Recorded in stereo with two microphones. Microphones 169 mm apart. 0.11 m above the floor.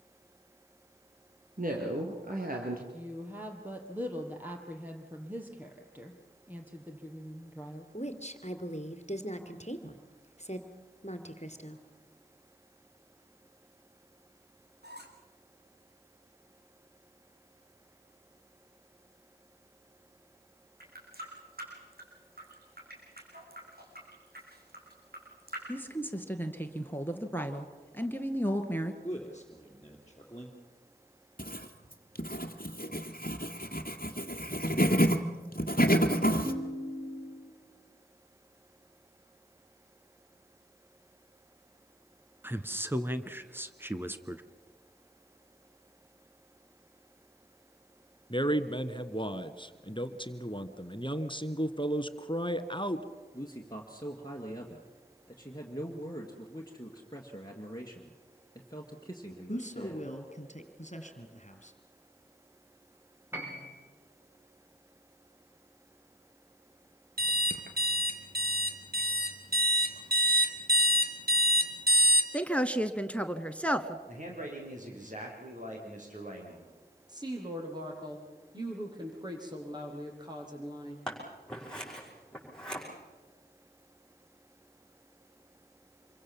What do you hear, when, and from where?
1.6 s a woman speaking: 55° right (ahead or behind), 3 m; by 2.8 s 60° right (ahead or behind), 3 m
2.9 s a woman speaking: 10° right (ahead or behind), 3 m
7.9 s a woman speaking: 40° left (ahead or behind), 2 m
14.8 s a squeak: 75° right (ahead or behind), 3 m
20.8 s a running tap: 65° right (ahead or behind), 5 m
25.7 s a woman speaking: 10° left (ahead or behind), 2 m
29.0 s a man speaking: 20° left (ahead or behind), 3 m
31.4 s writing: 60° left (ahead or behind), 1.6 m
36.4 s a ringtone: 25° right (ahead or behind), 3 m
42.4 s a man speaking: 10° right (ahead or behind), 1.1 m
48.3 s a man speaking: 30° left (ahead or behind), 1.2 m
53.3 s a man speaking: 25° left (ahead or behind), 2 m
59.5 s a man speaking: 45° left (ahead or behind), 2.5 m
63.3 s a piano: 15° right (ahead or behind), 6 m
67.2 s an alarm clock: 65° right (ahead or behind), 2 m
72.3 s a woman speaking: 5° left (ahead or behind), 1.1 m
74.1 s a man speaking: 50° right (ahead or behind), 6.5 m
77.1 s a woman speaking: 25° right (ahead or behind), 5.5 m
81.1 s scissors: 5° left (ahead or behind), 6 m